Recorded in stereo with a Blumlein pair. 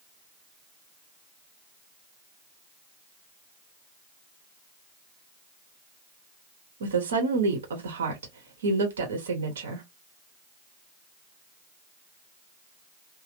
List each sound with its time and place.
6.8 s a woman speaking: 65° right, 0.9 m